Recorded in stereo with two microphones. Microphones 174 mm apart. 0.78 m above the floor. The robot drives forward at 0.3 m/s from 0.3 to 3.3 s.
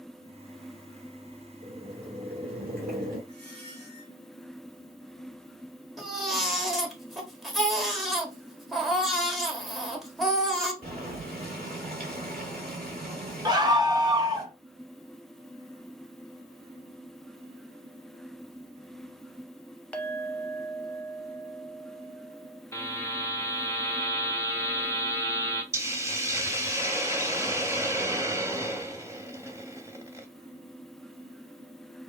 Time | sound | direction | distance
1.6 | boiling | 55° right (ahead or behind) | 3 m
3.3 | a squeak | 40° right (ahead or behind) | 3.5 m
6.0 | a baby crying | centre (ahead or behind) | 1.1 m
10.8 | boiling | 60° right (ahead or behind) | 1.7 m
13.4 | a scream | 25° right (ahead or behind) | 0.8 m
19.9 | a clink | 10° left (ahead or behind) | 0.5 m
22.7 | a buzzer | 15° left (ahead or behind) | 1.0 m
25.7 | a hiss | 15° right (ahead or behind) | 0.7 m